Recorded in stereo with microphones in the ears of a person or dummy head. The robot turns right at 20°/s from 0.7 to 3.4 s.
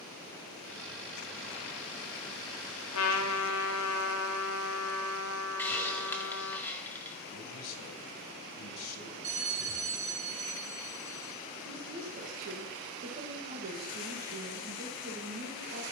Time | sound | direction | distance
2.9 | a trumpet | 80° left | 1.2 m
5.6 | a hiss | 10° left (ahead or behind) | 1.9 m
7.3 | a man speaking | 85° left | 1.7 m
9.2 | a bell | 40° right (ahead or behind) | 1.8 m
11.7 | a woman speaking | 50° right (ahead or behind) | 2 m